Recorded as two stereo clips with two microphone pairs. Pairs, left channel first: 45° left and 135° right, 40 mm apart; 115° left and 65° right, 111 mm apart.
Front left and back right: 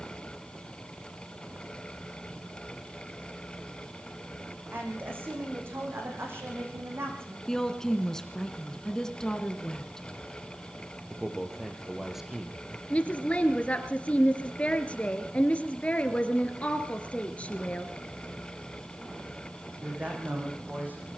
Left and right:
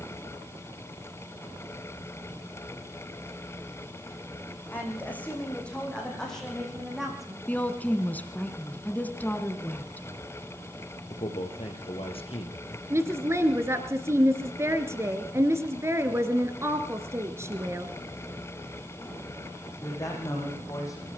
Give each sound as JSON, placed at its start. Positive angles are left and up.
{"t": 4.7, "sound": "a woman speaking", "azimuth_deg": -170, "distance_m": 7.0}
{"t": 7.5, "sound": "a woman speaking", "azimuth_deg": 85, "distance_m": 1.6}
{"t": 11.1, "sound": "a man speaking", "azimuth_deg": 145, "distance_m": 3.5}
{"t": 12.9, "sound": "a woman speaking", "azimuth_deg": -5, "distance_m": 2.5}
{"t": 19.8, "sound": "a woman speaking", "azimuth_deg": 175, "distance_m": 7.0}